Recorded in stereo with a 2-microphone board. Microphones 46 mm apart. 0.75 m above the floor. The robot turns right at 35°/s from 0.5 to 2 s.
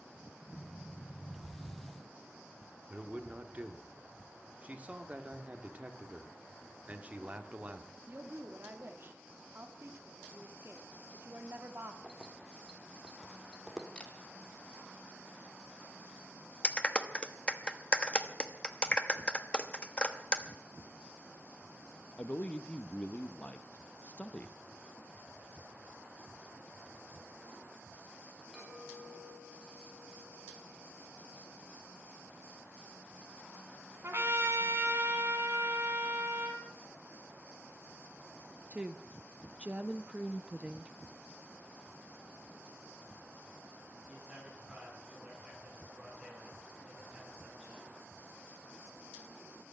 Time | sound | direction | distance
1.3 | footsteps | 35° right (ahead or behind) | 0.8 m
2.9 | a man speaking | 35° right (ahead or behind) | 1.5 m
8.0 | a woman speaking | 55° right (ahead or behind) | 1.9 m
12.0 | keys jangling | 10° right (ahead or behind) | 1.5 m
13.9 | a camera shutter | 30° left (ahead or behind) | 2.5 m
16.6 | a clap | 25° left (ahead or behind) | 1.0 m
22.2 | a man speaking | 30° left (ahead or behind) | 0.7 m
28.5 | a clink | 10° right (ahead or behind) | 5.5 m
34.0 | a trumpet | 65° right (ahead or behind) | 2.0 m
38.7 | a woman speaking | 30° right (ahead or behind) | 0.5 m
44.1 | a man speaking | 20° right (ahead or behind) | 8 m